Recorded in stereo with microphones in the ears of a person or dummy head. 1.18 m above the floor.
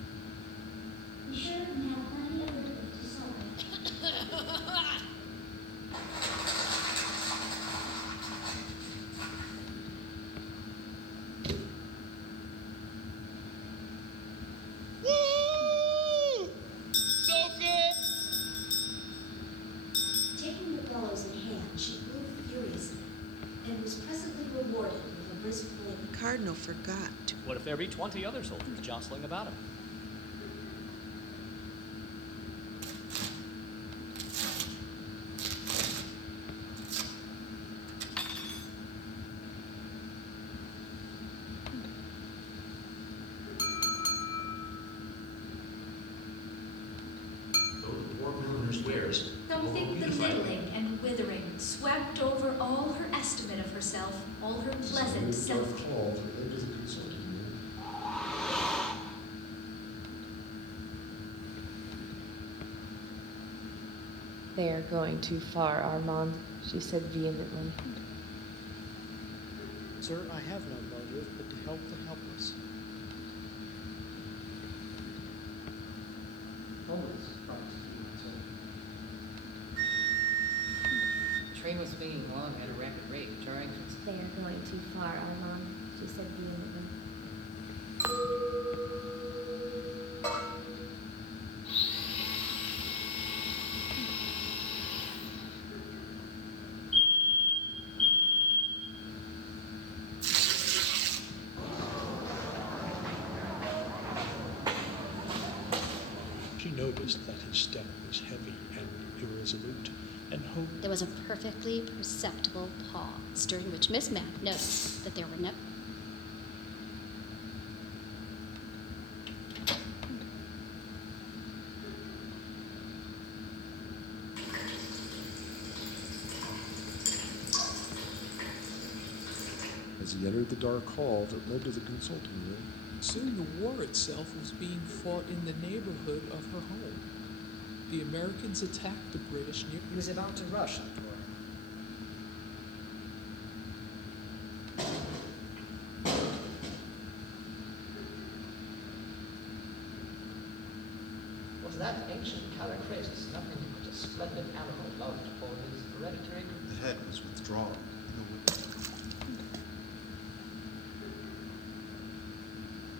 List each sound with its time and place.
1.3 s a woman speaking: 65° left (ahead or behind), 5 m
3.6 s a cough: 25° left (ahead or behind), 1.2 m
5.9 s crushing: 30° left (ahead or behind), 2.5 m
11.4 s a thud: 35° right (ahead or behind), 1.4 m
15.0 s a shout: 35° right (ahead or behind), 0.6 m
16.9 s a bell: 80° left, 7.5 m
20.4 s a woman speaking: 80° left, 9 m
26.0 s a woman speaking: 50° right (ahead or behind), 0.6 m
27.4 s a man speaking: 5° left (ahead or behind), 0.9 m
32.8 s tearing paper: 60° right (ahead or behind), 1.6 m
38.2 s cutlery clinking: 10° left (ahead or behind), 1.0 m
43.6 s a clink: 20° left (ahead or behind), 0.8 m
47.8 s a man speaking: 55° left (ahead or behind), 5.5 m
49.5 s a woman speaking: 85° left, 4 m
54.9 s a man speaking: 80° left, 6 m
57.8 s a whoosh: 5° left (ahead or behind), 1.2 m
64.6 s a woman speaking: 25° right (ahead or behind), 1.0 m
70.0 s a man speaking: 15° left (ahead or behind), 1.0 m
76.9 s a man speaking: 75° left (ahead or behind), 1.9 m
79.8 s a flute: 65° right (ahead or behind), 1.5 m
81.5 s a man speaking: 35° right (ahead or behind), 2.0 m
84.1 s a woman speaking: 55° right (ahead or behind), 1.2 m
88.0 s a clink: 10° right (ahead or behind), 0.7 m
90.2 s a bell: 15° left (ahead or behind), 5.5 m
91.6 s a blender: 30° left (ahead or behind), 1.9 m
96.9 s a fire alarm: 5° left (ahead or behind), 2.5 m
100.2 s tearing paper: 65° right (ahead or behind), 1.5 m
101.6 s footsteps: 30° left (ahead or behind), 2 m; by 106.5 s 30° right (ahead or behind), 3.5 m
106.6 s a man speaking: 35° left (ahead or behind), 1.1 m
110.8 s a woman speaking: 25° left (ahead or behind), 0.9 m
114.5 s writing: 80° left, 8 m
119.3 s a microwave: 25° left (ahead or behind), 1.0 m
124.4 s a running tap: 70° left (ahead or behind), 6.5 m
130.0 s a man speaking: 45° left (ahead or behind), 0.6 m
133.0 s a woman speaking: 30° left (ahead or behind), 0.6 m
139.9 s a man speaking: 50° left (ahead or behind), 1.5 m
144.8 s a thud: 40° left (ahead or behind), 4.5 m
151.6 s a man speaking: centre (ahead or behind), 5 m
156.7 s a man speaking: 80° left, 1.4 m
158.5 s a splash: 15° right (ahead or behind), 0.6 m